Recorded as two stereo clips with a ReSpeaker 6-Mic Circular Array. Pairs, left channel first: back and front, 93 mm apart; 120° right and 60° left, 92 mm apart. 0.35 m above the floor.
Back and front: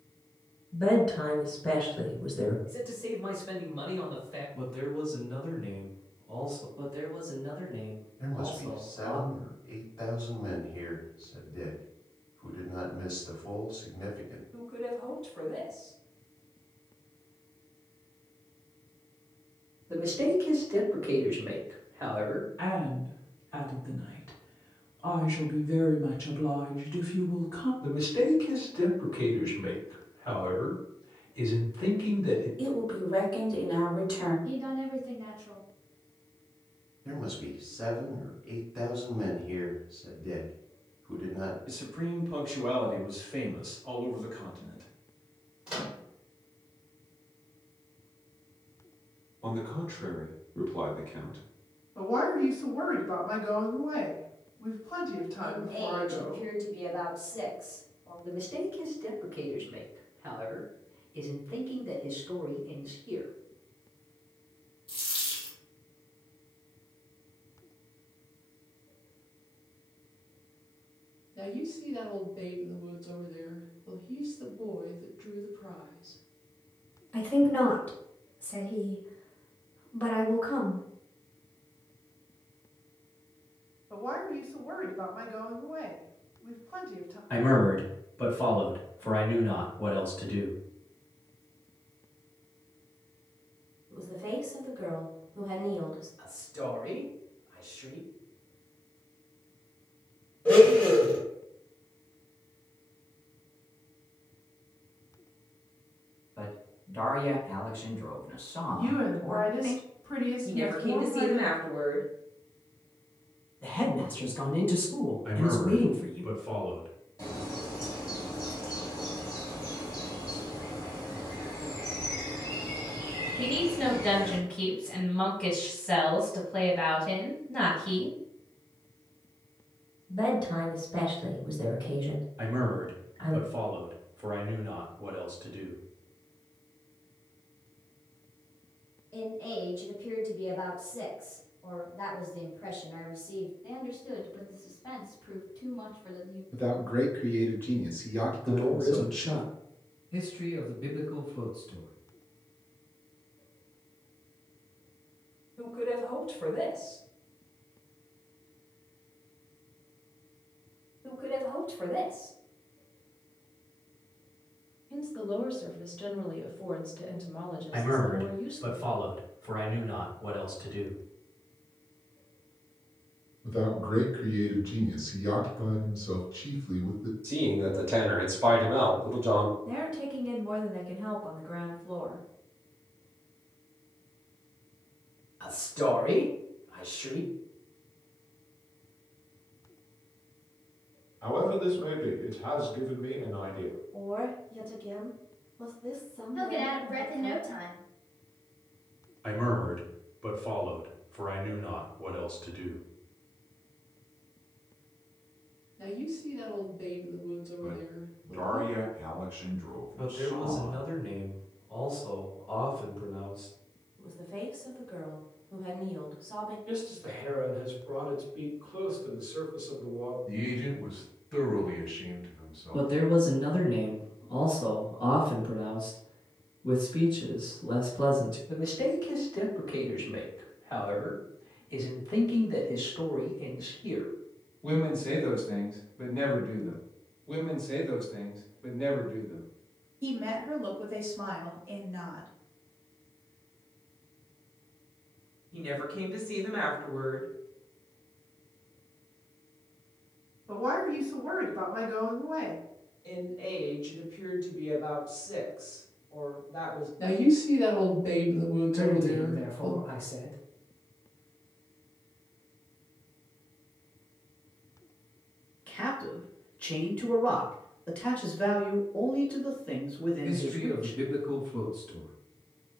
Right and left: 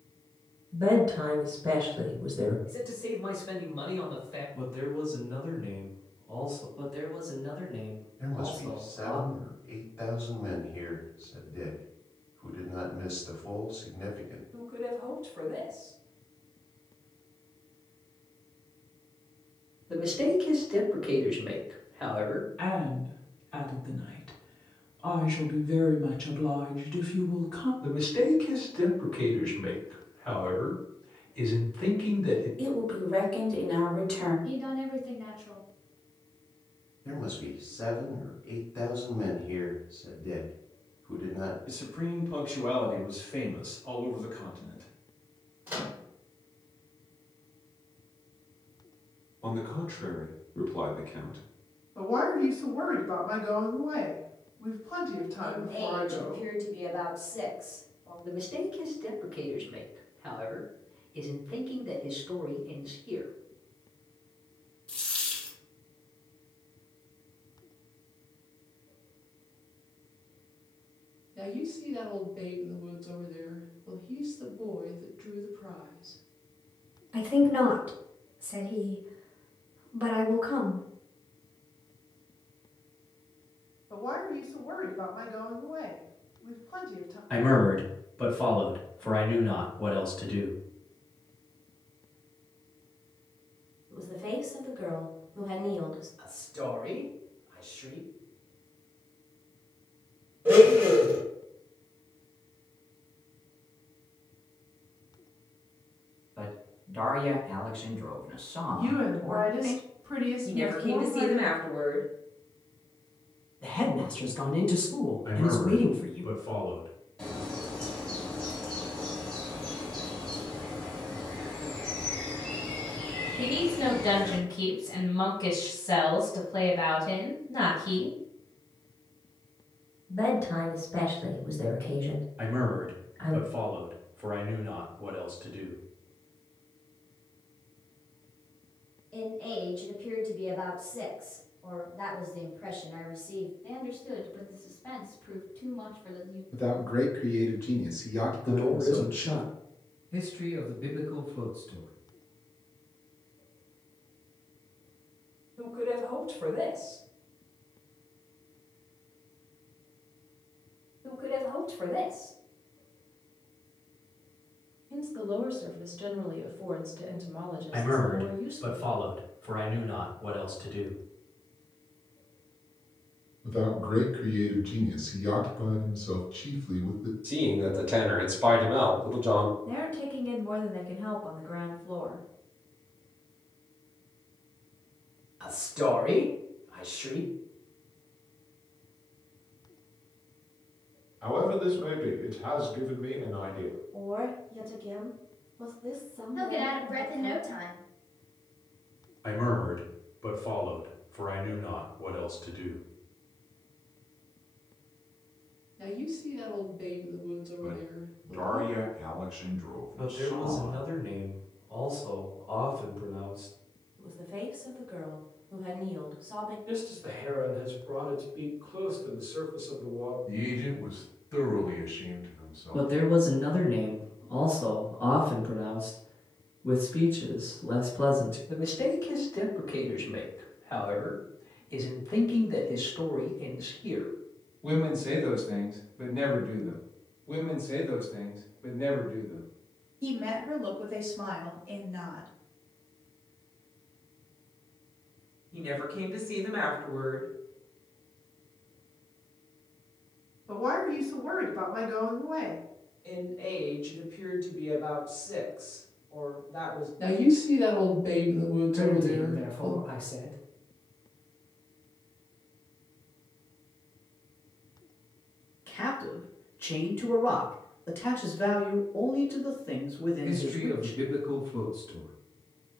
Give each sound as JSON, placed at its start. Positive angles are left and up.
{"t": 0.7, "sound": "a woman speaking", "azimuth_deg": 105, "distance_m": 1.5}
{"t": 2.7, "sound": "a man speaking", "azimuth_deg": -150, "distance_m": 1.4}
{"t": 4.5, "sound": "a man speaking", "azimuth_deg": 105, "distance_m": 1.9}
{"t": 6.8, "sound": "a man speaking", "azimuth_deg": -30, "distance_m": 0.9}
{"t": 8.2, "sound": "a man speaking", "azimuth_deg": 175, "distance_m": 1.8}
{"t": 14.5, "sound": "a woman speaking", "azimuth_deg": 100, "distance_m": 1.6}
{"t": 19.9, "sound": "a man speaking", "azimuth_deg": -15, "distance_m": 0.9}
{"t": 22.6, "sound": "a woman speaking", "azimuth_deg": 165, "distance_m": 1.6}
{"t": 27.8, "sound": "a man speaking", "azimuth_deg": 165, "distance_m": 2.0}
{"t": 32.6, "sound": "a woman speaking", "azimuth_deg": 165, "distance_m": 1.4}
{"t": 34.4, "sound": "a woman speaking", "azimuth_deg": -25, "distance_m": 1.0}
{"t": 37.0, "sound": "a man speaking", "azimuth_deg": -90, "distance_m": 1.5}
{"t": 41.7, "sound": "a man speaking", "azimuth_deg": -100, "distance_m": 1.2}
{"t": 45.7, "sound": "a microwave", "azimuth_deg": 65, "distance_m": 1.2}
{"t": 49.4, "sound": "a man speaking", "azimuth_deg": -145, "distance_m": 0.9}
{"t": 52.0, "sound": "a woman speaking", "azimuth_deg": -160, "distance_m": 1.5}
{"t": 55.4, "sound": "a woman speaking", "azimuth_deg": -155, "distance_m": 1.7}
{"t": 58.2, "sound": "a man speaking", "azimuth_deg": 0, "distance_m": 1.3}
{"t": 64.9, "sound": "a dropped coin", "azimuth_deg": 160, "distance_m": 0.7}
{"t": 71.3, "sound": "a woman speaking", "azimuth_deg": 155, "distance_m": 1.4}
{"t": 77.1, "sound": "a woman speaking", "azimuth_deg": 120, "distance_m": 1.0}
{"t": 83.9, "sound": "a woman speaking", "azimuth_deg": -115, "distance_m": 1.2}
{"t": 87.3, "sound": "a man speaking", "azimuth_deg": 175, "distance_m": 1.1}
{"t": 93.9, "sound": "a woman speaking", "azimuth_deg": -5, "distance_m": 1.5}
{"t": 96.2, "sound": "a man speaking", "azimuth_deg": 160, "distance_m": 1.6}
{"t": 100.5, "sound": "a blender", "azimuth_deg": 115, "distance_m": 0.7}
{"t": 106.4, "sound": "a man speaking", "azimuth_deg": 170, "distance_m": 1.1}
{"t": 108.7, "sound": "a woman speaking", "azimuth_deg": 110, "distance_m": 1.5}
{"t": 110.5, "sound": "a woman speaking", "azimuth_deg": 25, "distance_m": 1.5}
{"t": 113.6, "sound": "a woman speaking", "azimuth_deg": -170, "distance_m": 0.8}
{"t": 115.2, "sound": "a man speaking", "azimuth_deg": -95, "distance_m": 1.2}
{"t": 117.2, "sound": "a bird", "azimuth_deg": 165, "distance_m": 1.4}
{"t": 123.4, "sound": "a woman speaking", "azimuth_deg": -110, "distance_m": 1.3}
{"t": 130.1, "sound": "a woman speaking", "azimuth_deg": -175, "distance_m": 1.7}
{"t": 132.4, "sound": "a man speaking", "azimuth_deg": 30, "distance_m": 0.9}
{"t": 139.1, "sound": "a woman speaking", "azimuth_deg": 180, "distance_m": 0.9}
{"t": 143.6, "sound": "a woman speaking", "azimuth_deg": 175, "distance_m": 1.9}
{"t": 146.5, "sound": "a man speaking", "azimuth_deg": -135, "distance_m": 1.1}
{"t": 148.4, "sound": "a man speaking", "azimuth_deg": -100, "distance_m": 0.9}
{"t": 150.1, "sound": "a man speaking", "azimuth_deg": 180, "distance_m": 1.8}
{"t": 155.6, "sound": "a woman speaking", "azimuth_deg": 105, "distance_m": 1.8}
{"t": 161.0, "sound": "a woman speaking", "azimuth_deg": -125, "distance_m": 1.4}
{"t": 164.9, "sound": "a woman speaking", "azimuth_deg": 110, "distance_m": 1.0}
{"t": 167.7, "sound": "a man speaking", "azimuth_deg": 180, "distance_m": 2.0}
{"t": 173.4, "sound": "a man speaking", "azimuth_deg": 160, "distance_m": 1.6}
{"t": 177.2, "sound": "a man speaking", "azimuth_deg": 15, "distance_m": 1.0}
{"t": 179.7, "sound": "a woman speaking", "azimuth_deg": -75, "distance_m": 1.2}
{"t": 185.4, "sound": "a man speaking", "azimuth_deg": 130, "distance_m": 0.9}
{"t": 191.2, "sound": "a man speaking", "azimuth_deg": 135, "distance_m": 1.6}
{"t": 193.9, "sound": "a woman speaking", "azimuth_deg": 115, "distance_m": 1.7}
{"t": 196.3, "sound": "a woman speaking", "azimuth_deg": -115, "distance_m": 1.0}
{"t": 199.2, "sound": "a man speaking", "azimuth_deg": -105, "distance_m": 1.0}
{"t": 205.8, "sound": "a woman speaking", "azimuth_deg": 135, "distance_m": 1.6}
{"t": 207.6, "sound": "a man speaking", "azimuth_deg": -15, "distance_m": 1.4}
{"t": 210.0, "sound": "a man speaking", "azimuth_deg": 110, "distance_m": 1.8}
{"t": 214.0, "sound": "a woman speaking", "azimuth_deg": 125, "distance_m": 1.2}
{"t": 216.7, "sound": "a man speaking", "azimuth_deg": 70, "distance_m": 1.3}
{"t": 220.3, "sound": "a man speaking", "azimuth_deg": -100, "distance_m": 1.7}
{"t": 222.7, "sound": "a man speaking", "azimuth_deg": 175, "distance_m": 1.9}
{"t": 228.5, "sound": "a man speaking", "azimuth_deg": -155, "distance_m": 1.2}
{"t": 234.6, "sound": "a man speaking", "azimuth_deg": 130, "distance_m": 1.0}
{"t": 237.3, "sound": "a man speaking", "azimuth_deg": -100, "distance_m": 0.9}
{"t": 240.0, "sound": "a woman speaking", "azimuth_deg": 35, "distance_m": 1.0}
{"t": 245.5, "sound": "a woman speaking", "azimuth_deg": 110, "distance_m": 1.8}
{"t": 250.5, "sound": "a woman speaking", "azimuth_deg": -25, "distance_m": 1.2}
{"t": 253.0, "sound": "a woman speaking", "azimuth_deg": -175, "distance_m": 1.6}
{"t": 257.0, "sound": "a woman speaking", "azimuth_deg": -155, "distance_m": 1.4}
{"t": 258.7, "sound": "a man speaking", "azimuth_deg": -175, "distance_m": 1.1}
{"t": 265.7, "sound": "a man speaking", "azimuth_deg": -125, "distance_m": 0.8}
{"t": 270.2, "sound": "a man speaking", "azimuth_deg": 95, "distance_m": 1.2}